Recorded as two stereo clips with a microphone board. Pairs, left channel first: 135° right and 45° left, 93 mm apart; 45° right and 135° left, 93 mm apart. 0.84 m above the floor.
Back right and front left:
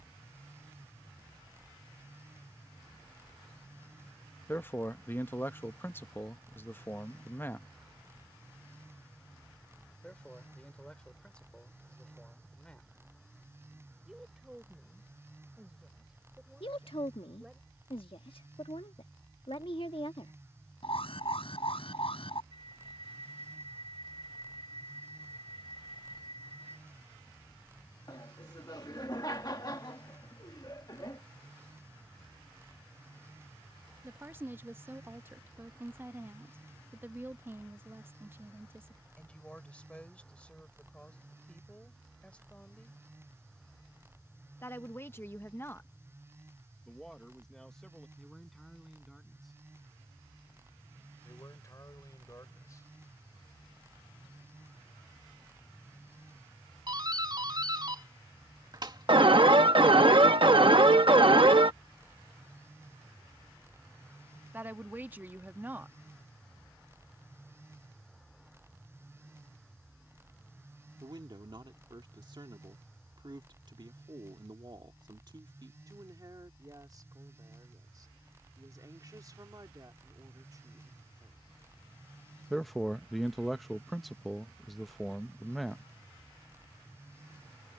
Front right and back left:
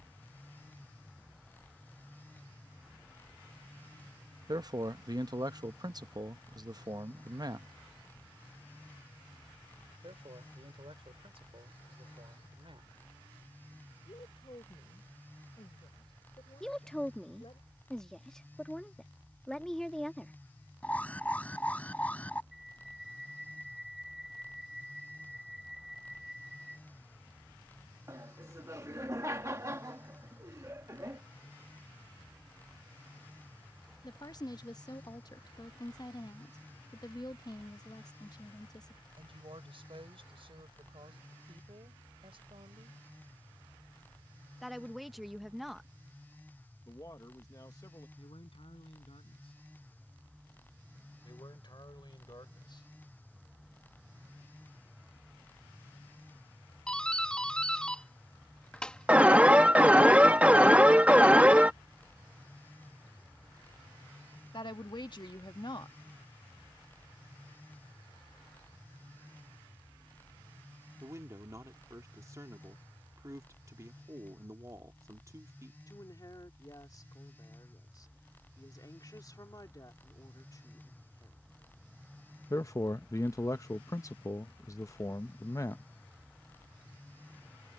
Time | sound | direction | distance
4.5 | a man speaking | 165° left | ?
10.0 | a man speaking | 145° left | ?
14.1 | a woman speaking | 35° right | ?
16.6 | a woman speaking | 130° right | ?
20.8 | an alarm | 120° right | ?
22.5 | a flute | 50° left | ?
28.1 | laughter | 175° right | ?
34.0 | a woman speaking | 15° right | ?
39.2 | a woman speaking | 150° left | ?
44.6 | a woman speaking | 135° right | ?
46.9 | a man speaking | 55° right | ?
48.2 | a man speaking | 45° right | ?
51.2 | a man speaking | 80° right | ?
56.9 | a doorbell | 30° left | ?
59.1 | an alarm | 60° left | ?
64.5 | a woman speaking | 20° right | ?
71.0 | a man speaking | 80° left | ?
75.9 | a woman speaking | straight ahead | ?
82.5 | a man speaking | 45° right | ?